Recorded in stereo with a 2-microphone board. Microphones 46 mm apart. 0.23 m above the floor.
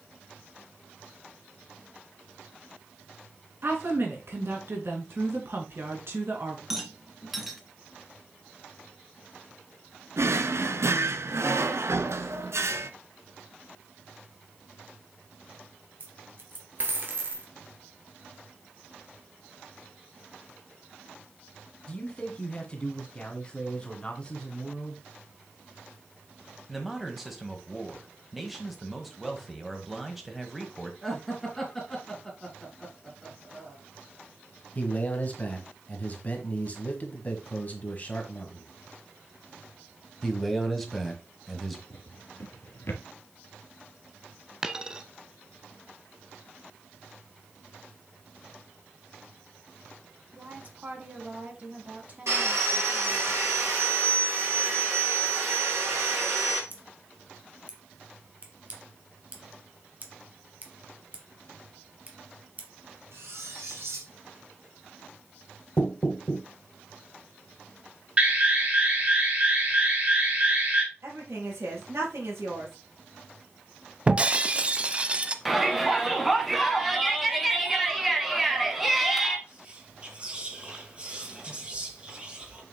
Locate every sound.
3.6 s a woman speaking: 60° right (ahead or behind), 2.5 m
6.7 s a rattle: 5° right (ahead or behind), 1.3 m
10.2 s a drawer: 75° right (ahead or behind), 0.6 m
16.0 s a dropped coin: 45° right (ahead or behind), 1.8 m
21.9 s a man speaking: 25° left (ahead or behind), 1.8 m
26.7 s a man speaking: centre (ahead or behind), 1.5 m
31.0 s laughter: 5° left (ahead or behind), 3 m
34.8 s a man speaking: 35° left (ahead or behind), 1.6 m
40.2 s a man speaking: centre (ahead or behind), 1.5 m
41.9 s a drawer: 65° left (ahead or behind), 1.2 m
44.6 s a dropped coin: 15° right (ahead or behind), 0.6 m
50.3 s a woman speaking: 35° right (ahead or behind), 1.9 m
52.3 s sawing: 75° right (ahead or behind), 4.5 m
56.7 s scissors: 35° right (ahead or behind), 1.5 m
63.1 s cutlery clinking: 80° right, 3.5 m
65.8 s knocking: 60° left (ahead or behind), 2.5 m
68.2 s an alarm: 30° right (ahead or behind), 4 m
71.0 s a woman speaking: 75° right (ahead or behind), 4.5 m
74.1 s breaking glass: 25° right (ahead or behind), 0.6 m
75.5 s a shout: 5° right (ahead or behind), 1.7 m
79.5 s whispering: 25° right (ahead or behind), 2 m